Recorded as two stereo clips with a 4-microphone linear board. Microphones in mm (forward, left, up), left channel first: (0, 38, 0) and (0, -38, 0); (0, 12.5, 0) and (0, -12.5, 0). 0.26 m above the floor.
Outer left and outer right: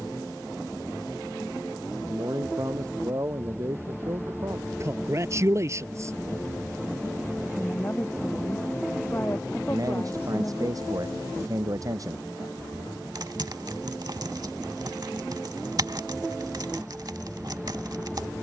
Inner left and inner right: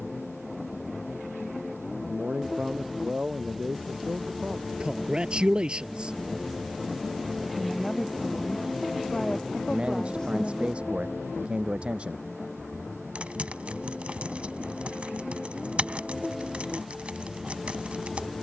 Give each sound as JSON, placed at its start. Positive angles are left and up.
{"t": 2.1, "sound": "a man speaking", "side_deg": -50}
{"t": 4.8, "sound": "a man speaking", "side_deg": -40}
{"t": 7.5, "sound": "a woman speaking", "side_deg": 30}
{"t": 9.7, "sound": "a man speaking", "side_deg": -50}
{"t": 13.2, "sound": "typing on a keyboard", "side_deg": -60}